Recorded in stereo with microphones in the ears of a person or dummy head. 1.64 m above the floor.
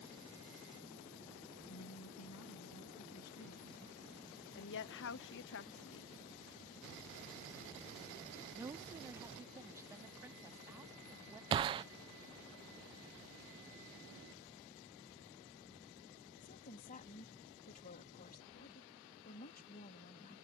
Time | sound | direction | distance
1.7 | a woman speaking | 80° left | ?
4.5 | a woman speaking | 60° left (ahead or behind) | ?
8.5 | a woman speaking | 15° right (ahead or behind) | ?
11.5 | a gunshot | 25° right (ahead or behind) | ?
16.4 | a woman speaking | 40° left (ahead or behind) | ?